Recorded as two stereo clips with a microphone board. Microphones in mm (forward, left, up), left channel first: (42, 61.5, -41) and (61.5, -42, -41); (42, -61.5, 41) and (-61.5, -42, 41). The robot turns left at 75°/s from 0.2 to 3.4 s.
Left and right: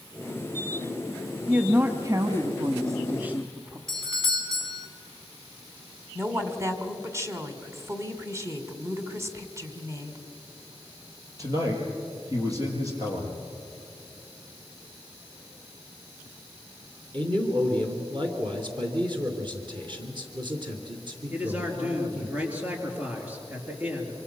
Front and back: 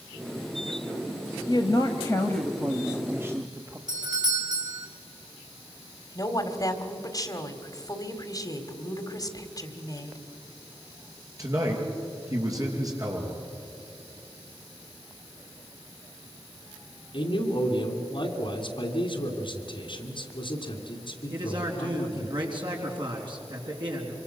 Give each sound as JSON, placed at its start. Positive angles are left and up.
{"t": 1.5, "sound": "a woman speaking", "azimuth_deg": -5, "distance_m": 1.2}
{"t": 3.9, "sound": "a doorbell", "azimuth_deg": -175, "distance_m": 2.0}
{"t": 6.2, "sound": "a woman speaking", "azimuth_deg": -35, "distance_m": 1.9}
{"t": 11.4, "sound": "a man speaking", "azimuth_deg": -135, "distance_m": 4.5}
{"t": 17.1, "sound": "a man speaking", "azimuth_deg": -45, "distance_m": 3.0}
{"t": 21.3, "sound": "a man speaking", "azimuth_deg": -155, "distance_m": 4.0}